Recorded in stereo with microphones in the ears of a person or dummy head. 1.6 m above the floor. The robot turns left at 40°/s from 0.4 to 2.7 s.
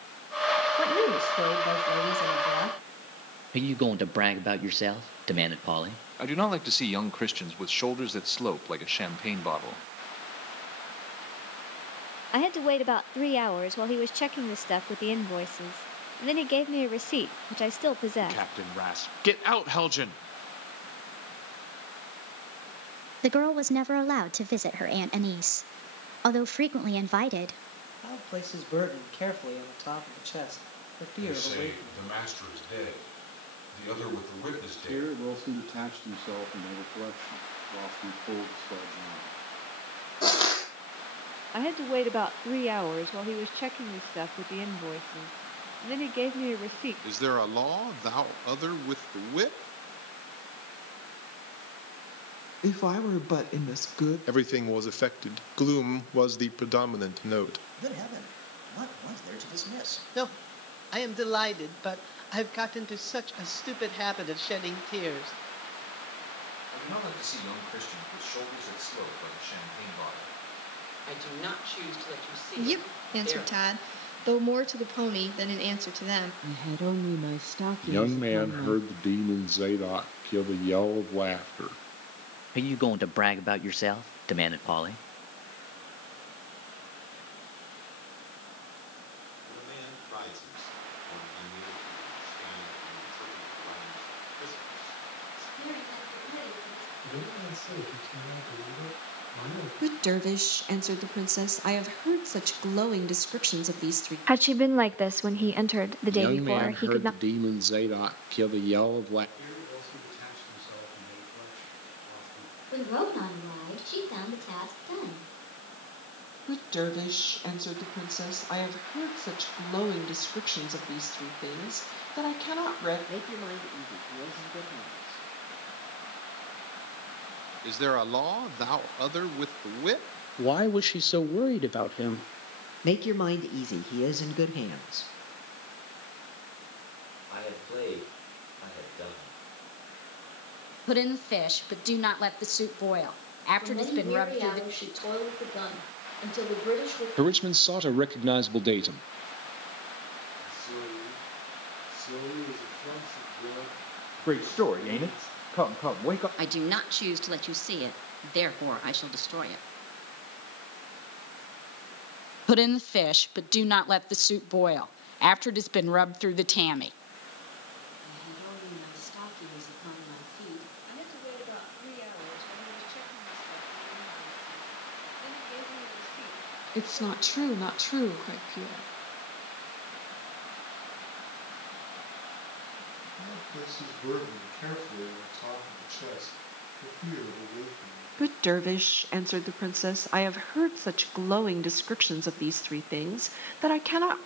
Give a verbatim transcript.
What news? Queried both ladies in a breath. Are you going to brag about yourself? Demanded Polly. I do not like to see young Christians with shoulders that slope like a champagne bottle. I had to wait about three hours while he was checking the stuff with the invoices, and then he gave me a receipt, which I still possess. Captain rasped, "Get out, Helgen!" The girl was never allowed to visit her Aunt Anise, although frequently invited. Hal placed his burden carefully on the top of the chest, for fear of awakening. The master is dead. The other with the whip is dead. Here, Wilson detached himself and made a collection, whilst he pulled the sledge on. I had to wait about three hours while he was checking the stuff with the invoices, and then he gave me a receipt. Is there a law, thou other with the whip? If I were but in this good... Everything was affected. Gloom was the predominant note. Good heaven, what was there to dismiss? No, I am delighted, but I've got into such a stupid habit of shedding tears. I do not like to see young Christians with shoulders that slope like a champagne bottle. I do not choose to let you see Yep, it. answered Tad, though more to the pony than in answer to them. I had only my stockings. The young man heard the demon Zadok give a yell of laughter. Are you going to brag about yourself? Demanded Polly. When a man prides himself on being able to understand and interpret the writings of Christmas, no one said he cannot believe it. Good dervish, answered the princess, I have heard such glowing descriptions of these three. Had she been like this when he entered the, the day before, man he could not. The demon Zadok give a yell of laughter. When Ronan arrived, she found the task done. Good dervish, answered the princess, I have heard such glowing descriptions of these three things that I cannot read. Make your mind easy. He is in good hands. Is there a law, thou other with the whip? Why was she so worried about him? Make your mind easy. He is in good hands. I have played. I have done. Put in the fish, but do not let the soup boil. After it has been rubbed through the... she toiled with the gun, until the British... With the Richmond sought a recognizable datum. Slowly, slowly as a flux of blood. Great story, ain't it? Come, come, wake up. I do not choose to let you see it. Therefore, I shall destroy it. Put in the fish, but do not let the soup boil. After it has been rubbed through the tammy. I had only my stockings upon my feet. I had to wait about three hours while he was checking the stuff with the invoices. Then he gave me a receipt. It's not true, not true, cried Pierre. Placed his burden carefully on the top of the chest, for fear of awakening. Good dervish, answered the princess, I have heard such glowing descriptions of these three things that I cannot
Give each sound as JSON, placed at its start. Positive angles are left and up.
{"t": 0.8, "sound": "a woman speaking", "azimuth_deg": 175, "distance_m": 2.0}
{"t": 3.5, "sound": "a man speaking", "side_deg": -40, "distance_m": 0.9}
{"t": 6.2, "sound": "a man speaking", "side_deg": 5, "distance_m": 1.0}
{"t": 12.3, "sound": "a woman speaking", "side_deg": 40, "distance_m": 0.6}
{"t": 18.2, "sound": "a man speaking", "side_deg": 65, "distance_m": 0.8}
{"t": 23.2, "sound": "a woman speaking", "side_deg": -55, "distance_m": 0.6}
{"t": 28.0, "sound": "a man speaking", "side_deg": 35, "distance_m": 2.5}
{"t": 31.2, "sound": "a man speaking", "side_deg": 85, "distance_m": 9.5}
{"t": 34.9, "sound": "a man speaking", "side_deg": -35, "distance_m": 2.5}
{"t": 40.2, "sound": "crushing", "side_deg": 25, "distance_m": 5.0}
{"t": 41.5, "sound": "a woman speaking", "side_deg": -10, "distance_m": 0.8}
{"t": 47.0, "sound": "a man speaking", "side_deg": -85, "distance_m": 0.9}
{"t": 52.6, "sound": "a woman speaking", "side_deg": 70, "distance_m": 1.1}
{"t": 54.3, "sound": "a man speaking", "side_deg": 75, "distance_m": 0.8}
{"t": 57.8, "sound": "a man speaking", "side_deg": -65, "distance_m": 2.5}
{"t": 60.1, "sound": "a man speaking", "side_deg": 0, "distance_m": 1.3}
{"t": 66.7, "sound": "a man speaking", "side_deg": 65, "distance_m": 8.5}
{"t": 71.1, "sound": "a woman speaking", "side_deg": 10, "distance_m": 6.0}
{"t": 72.6, "sound": "a woman speaking", "side_deg": -35, "distance_m": 1.6}
{"t": 76.4, "sound": "a woman speaking", "side_deg": -45, "distance_m": 0.6}
{"t": 77.8, "sound": "a man speaking", "side_deg": 15, "distance_m": 1.1}
{"t": 82.5, "sound": "a man speaking", "side_deg": 40, "distance_m": 0.5}
{"t": 89.5, "sound": "a man speaking", "side_deg": 65, "distance_m": 5.5}
{"t": 95.6, "sound": "a woman speaking", "side_deg": 80, "distance_m": 8.5}
{"t": 97.0, "sound": "a man speaking", "side_deg": 80, "distance_m": 7.5}
{"t": 99.8, "sound": "a woman speaking", "side_deg": -50, "distance_m": 1.6}
{"t": 104.3, "sound": "a woman speaking", "side_deg": -15, "distance_m": 0.7}
{"t": 106.1, "sound": "a man speaking", "side_deg": -55, "distance_m": 1.0}
{"t": 109.4, "sound": "a man speaking", "side_deg": 80, "distance_m": 7.5}
{"t": 112.7, "sound": "a woman speaking", "side_deg": 75, "distance_m": 6.5}
{"t": 116.5, "sound": "a woman speaking", "side_deg": 20, "distance_m": 3.0}
{"t": 123.1, "sound": "a woman speaking", "side_deg": 10, "distance_m": 3.0}
{"t": 127.6, "sound": "a man speaking", "side_deg": -60, "distance_m": 0.8}
{"t": 130.4, "sound": "a woman speaking", "side_deg": 30, "distance_m": 0.7}
{"t": 132.8, "sound": "a woman speaking", "side_deg": 70, "distance_m": 1.2}
{"t": 137.3, "sound": "a man speaking", "side_deg": 55, "distance_m": 7.0}
{"t": 140.9, "sound": "a woman speaking", "side_deg": 55, "distance_m": 1.5}
{"t": 143.6, "sound": "a woman speaking", "side_deg": 25, "distance_m": 5.5}
{"t": 147.2, "sound": "a man speaking", "side_deg": -25, "distance_m": 0.8}
{"t": 150.4, "sound": "a man speaking", "side_deg": 85, "distance_m": 6.5}
{"t": 154.3, "sound": "a man speaking", "side_deg": 10, "distance_m": 1.2}
{"t": 156.4, "sound": "a woman speaking", "side_deg": -65, "distance_m": 1.4}
{"t": 162.5, "sound": "a woman speaking", "side_deg": 65, "distance_m": 0.5}
{"t": 168.0, "sound": "a woman speaking", "side_deg": 85, "distance_m": 3.5}
{"t": 170.9, "sound": "a woman speaking", "side_deg": 50, "distance_m": 7.5}
{"t": 176.8, "sound": "a woman speaking", "side_deg": 25, "distance_m": 1.9}
{"t": 183.2, "sound": "a man speaking", "side_deg": 45, "distance_m": 9.0}
{"t": 188.2, "sound": "a woman speaking", "side_deg": -15, "distance_m": 0.9}